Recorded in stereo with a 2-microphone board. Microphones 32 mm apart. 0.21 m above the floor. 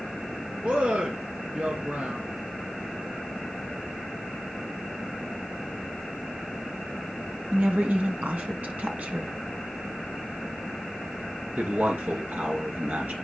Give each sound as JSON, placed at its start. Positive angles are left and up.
{"t": 0.6, "sound": "a man speaking", "side_deg": -65, "distance_m": 3.5}
{"t": 7.5, "sound": "a woman speaking", "side_deg": -55, "distance_m": 1.5}
{"t": 11.6, "sound": "a man speaking", "side_deg": -65, "distance_m": 3.0}